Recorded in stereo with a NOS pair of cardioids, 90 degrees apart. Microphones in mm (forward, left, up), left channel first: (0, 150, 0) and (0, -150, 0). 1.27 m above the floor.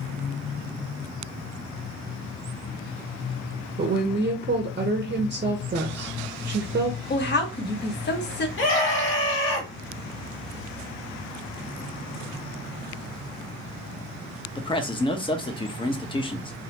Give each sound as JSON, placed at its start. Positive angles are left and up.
{"t": 3.8, "sound": "a woman speaking", "azimuth_deg": -35, "distance_m": 1.0}
{"t": 7.1, "sound": "a woman speaking", "azimuth_deg": 35, "distance_m": 1.4}
{"t": 8.6, "sound": "a scream", "azimuth_deg": 40, "distance_m": 2.0}
{"t": 14.6, "sound": "a man speaking", "azimuth_deg": 15, "distance_m": 1.1}